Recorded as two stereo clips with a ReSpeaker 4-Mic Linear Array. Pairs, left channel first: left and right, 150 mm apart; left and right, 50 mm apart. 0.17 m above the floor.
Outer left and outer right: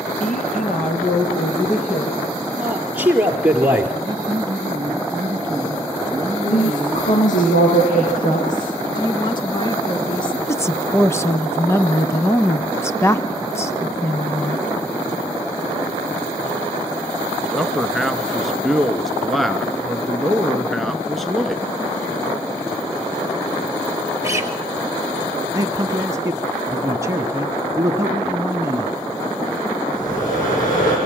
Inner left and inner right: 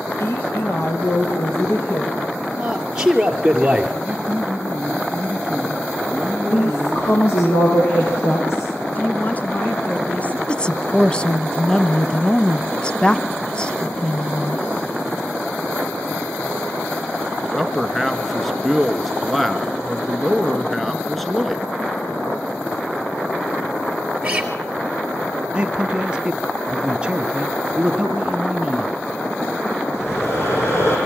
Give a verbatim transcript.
and I will raise you the kid. Uh, cheer up, good wife. These clumsy loggerhead ducks. I want to buy for this. It's a poor sort of memory that only looks backwards anymore. The upper half of his bill was black, but the lower half was light. I have come to ask you, my charity, you will help me in my need.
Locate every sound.
0.2 s a woman speaking: 60° left (ahead or behind), 5 m; by 2.2 s 50° left (ahead or behind), 5.5 m
2.6 s a man speaking: 10° right (ahead or behind), 3 m
4.0 s a man speaking: 20° right (ahead or behind), 5.5 m
6.5 s a woman speaking: 60° left (ahead or behind), 8 m
8.9 s a woman speaking: 30° left (ahead or behind), 2.5 m
10.5 s a woman speaking: 20° left (ahead or behind), 1.0 m
17.4 s a man speaking: centre (ahead or behind), 1.7 m
24.2 s a guitar: 20° right (ahead or behind), 3 m
25.5 s a man speaking: 20° right (ahead or behind), 1.2 m
29.9 s breathing: 60° left (ahead or behind), 8.5 m